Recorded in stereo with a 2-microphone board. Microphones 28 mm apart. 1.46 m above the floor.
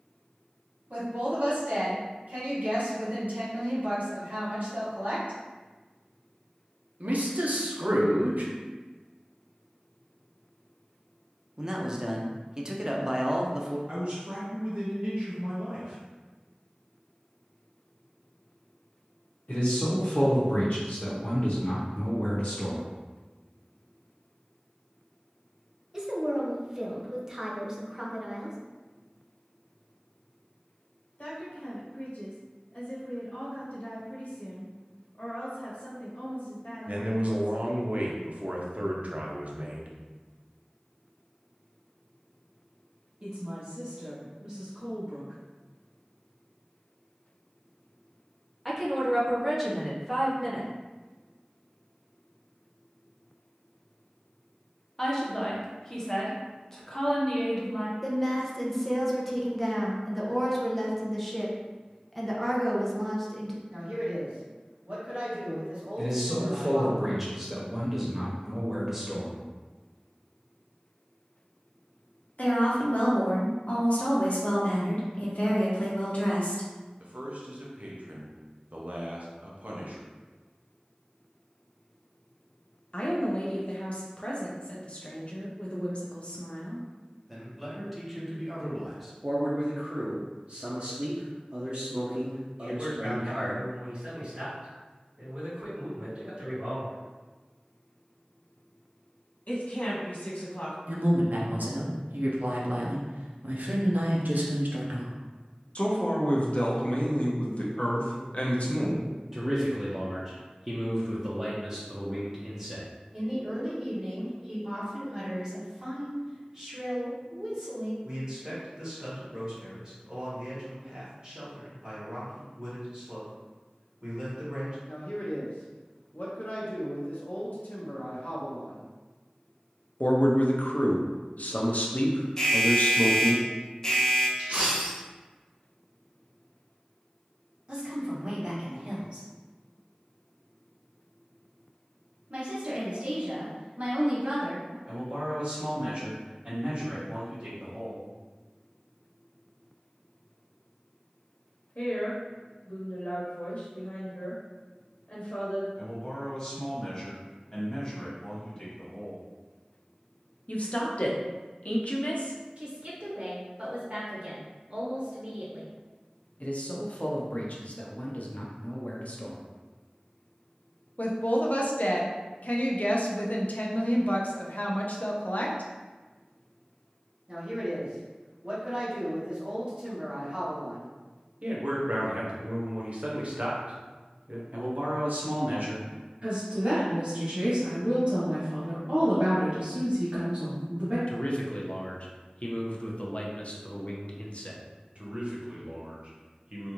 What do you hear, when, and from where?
0.9 s a woman speaking: 85° right, 1.9 m
7.0 s a man speaking: 65° right (ahead or behind), 0.7 m
11.6 s a man speaking: 20° right (ahead or behind), 0.5 m
13.9 s a man speaking: 50° right (ahead or behind), 0.8 m
19.5 s a man speaking: 75° left (ahead or behind), 0.8 m
25.9 s a woman speaking: 20° right (ahead or behind), 0.7 m
31.2 s a woman speaking: 55° left (ahead or behind), 1.4 m
36.9 s a man speaking: 50° right (ahead or behind), 0.6 m
43.2 s a woman speaking: 40° right (ahead or behind), 1.0 m
48.6 s a woman speaking: 5° right (ahead or behind), 0.9 m
55.0 s a woman speaking: 15° left (ahead or behind), 0.9 m
58.0 s a woman speaking: centre (ahead or behind), 0.7 m
63.7 s a man speaking: 65° right (ahead or behind), 1.5 m
66.0 s a man speaking: 5° right (ahead or behind), 0.8 m
72.4 s a woman speaking: 50° left (ahead or behind), 1.0 m
77.0 s a man speaking: 60° right (ahead or behind), 0.6 m
82.9 s a woman speaking: 40° left (ahead or behind), 0.5 m
87.3 s a man speaking: 5° right (ahead or behind), 1.0 m
89.2 s a man speaking: 50° right (ahead or behind), 0.6 m
92.6 s a man speaking: 50° right (ahead or behind), 2.0 m
99.5 s a woman speaking: 75° left (ahead or behind), 1.1 m
100.9 s a woman speaking: 85° right, 0.7 m
105.8 s a man speaking: 45° left (ahead or behind), 0.7 m
109.3 s a man speaking: 15° right (ahead or behind), 0.5 m
113.1 s a woman speaking: 30° right (ahead or behind), 1.4 m
118.0 s a man speaking: 35° right (ahead or behind), 1.6 m
124.9 s a man speaking: 75° left (ahead or behind), 0.5 m
130.0 s a man speaking: 65° left (ahead or behind), 0.5 m
132.4 s an alarm: 20° left (ahead or behind), 0.5 m
134.4 s a dropped coin: 55° right (ahead or behind), 1.7 m
137.7 s a woman speaking: 40° right (ahead or behind), 1.7 m
142.3 s a woman speaking: 50° right (ahead or behind), 0.9 m
144.9 s a man speaking: 40° right (ahead or behind), 1.8 m
151.8 s a woman speaking: 55° left (ahead or behind), 0.9 m
155.8 s a man speaking: 20° left (ahead or behind), 1.3 m
160.5 s a woman speaking: 60° left (ahead or behind), 0.6 m
162.6 s a woman speaking: 45° right (ahead or behind), 0.8 m
166.4 s a man speaking: 60° left (ahead or behind), 0.6 m
171.0 s a woman speaking: 60° left (ahead or behind), 0.5 m
177.3 s a man speaking: 40° right (ahead or behind), 1.3 m
181.4 s a man speaking: 45° right (ahead or behind), 0.7 m
184.5 s a man speaking: 80° right, 1.0 m
186.2 s a woman speaking: 40° right (ahead or behind), 1.2 m
191.1 s a man speaking: 45° left (ahead or behind), 0.5 m
194.9 s a man speaking: 45° right (ahead or behind), 0.9 m